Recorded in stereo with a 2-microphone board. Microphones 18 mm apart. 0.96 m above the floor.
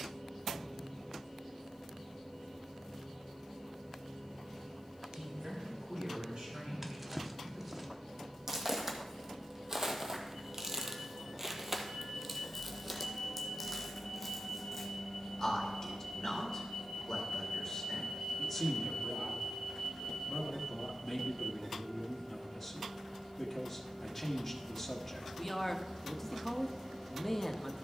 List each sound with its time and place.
5.1 s a man speaking: 80° right, 4 m
6.8 s a drawer: 5° right (ahead or behind), 0.7 m
8.5 s footsteps: 30° right (ahead or behind), 1.7 m; by 14.9 s 10° left (ahead or behind), 2 m
15.4 s a man speaking: 30° left (ahead or behind), 2.5 m
18.4 s a man speaking: 5° right (ahead or behind), 1.1 m
25.4 s a man speaking: 5° left (ahead or behind), 0.9 m